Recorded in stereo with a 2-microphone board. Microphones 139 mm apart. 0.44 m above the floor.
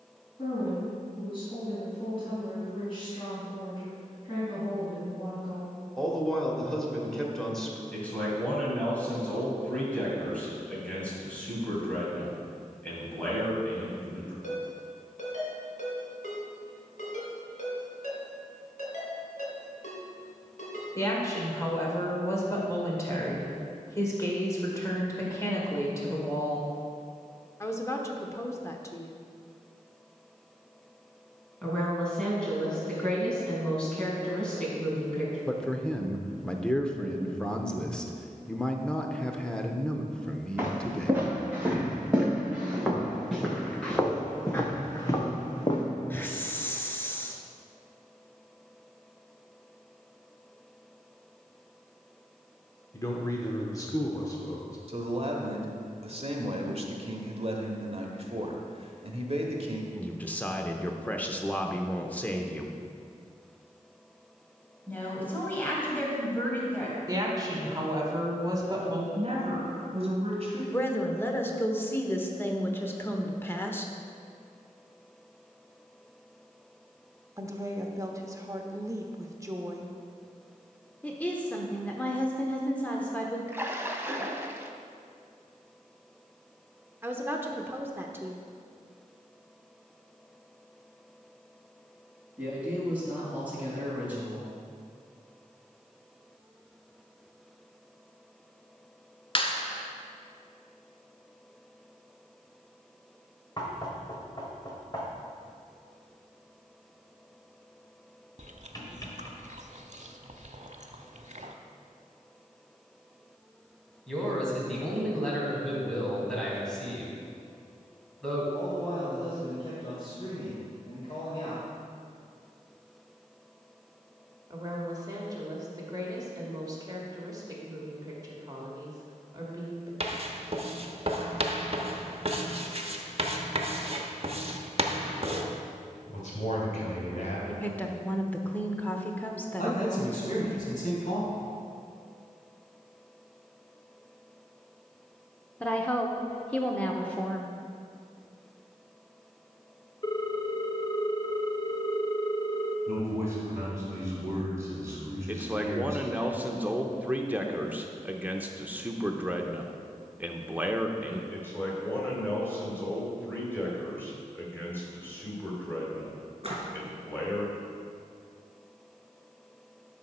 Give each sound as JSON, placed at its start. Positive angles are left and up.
{"t": 0.4, "sound": "a woman speaking", "side_deg": 40, "distance_m": 3.5}
{"t": 6.0, "sound": "a man speaking", "side_deg": 5, "distance_m": 1.6}
{"t": 7.9, "sound": "a man speaking", "side_deg": 10, "distance_m": 2.5}
{"t": 14.4, "sound": "a ringtone", "side_deg": 65, "distance_m": 3.0}
{"t": 20.9, "sound": "a woman speaking", "side_deg": 20, "distance_m": 1.9}
{"t": 27.6, "sound": "a woman speaking", "side_deg": 20, "distance_m": 0.8}
{"t": 31.6, "sound": "a woman speaking", "side_deg": 5, "distance_m": 3.5}
{"t": 35.5, "sound": "a man speaking", "side_deg": 5, "distance_m": 0.8}
{"t": 40.6, "sound": "footsteps", "side_deg": -15, "distance_m": 3.5}
{"t": 46.1, "sound": "a hiss", "side_deg": 15, "distance_m": 0.9}
{"t": 52.9, "sound": "a man speaking", "side_deg": 25, "distance_m": 0.8}
{"t": 54.9, "sound": "a man speaking", "side_deg": -45, "distance_m": 1.2}
{"t": 59.9, "sound": "a man speaking", "side_deg": 10, "distance_m": 0.7}
{"t": 64.9, "sound": "a woman speaking", "side_deg": 15, "distance_m": 2.5}
{"t": 67.1, "sound": "a woman speaking", "side_deg": -30, "distance_m": 1.6}
{"t": 69.2, "sound": "a woman speaking", "side_deg": -45, "distance_m": 2.5}
{"t": 70.7, "sound": "a woman speaking", "side_deg": 15, "distance_m": 0.9}
{"t": 77.4, "sound": "a woman speaking", "side_deg": -25, "distance_m": 0.9}
{"t": 81.0, "sound": "a woman speaking", "side_deg": 10, "distance_m": 0.9}
{"t": 83.5, "sound": "a splash", "side_deg": -15, "distance_m": 0.8}
{"t": 87.0, "sound": "a woman speaking", "side_deg": -15, "distance_m": 0.7}
{"t": 92.4, "sound": "a man speaking", "side_deg": -10, "distance_m": 3.5}
{"t": 99.3, "sound": "a clap", "side_deg": 40, "distance_m": 0.9}
{"t": 103.6, "sound": "knocking", "side_deg": 30, "distance_m": 1.4}
{"t": 108.4, "sound": "chewing", "side_deg": -55, "distance_m": 0.7}
{"t": 114.1, "sound": "a man speaking", "side_deg": 5, "distance_m": 3.0}
{"t": 118.5, "sound": "a man speaking", "side_deg": 35, "distance_m": 1.8}
{"t": 124.5, "sound": "a woman speaking", "side_deg": -30, "distance_m": 1.8}
{"t": 130.0, "sound": "writing", "side_deg": -45, "distance_m": 0.8}
{"t": 136.1, "sound": "a man speaking", "side_deg": 60, "distance_m": 3.0}
{"t": 137.5, "sound": "a woman speaking", "side_deg": 10, "distance_m": 0.8}
{"t": 139.6, "sound": "a man speaking", "side_deg": 70, "distance_m": 2.5}
{"t": 145.6, "sound": "a woman speaking", "side_deg": 10, "distance_m": 0.7}
{"t": 150.0, "sound": "a ringtone", "side_deg": 35, "distance_m": 0.7}
{"t": 152.9, "sound": "a man speaking", "side_deg": -20, "distance_m": 3.0}
{"t": 155.3, "sound": "a man speaking", "side_deg": -15, "distance_m": 0.7}
{"t": 161.3, "sound": "a man speaking", "side_deg": 15, "distance_m": 2.5}
{"t": 166.4, "sound": "a splash", "side_deg": -45, "distance_m": 3.5}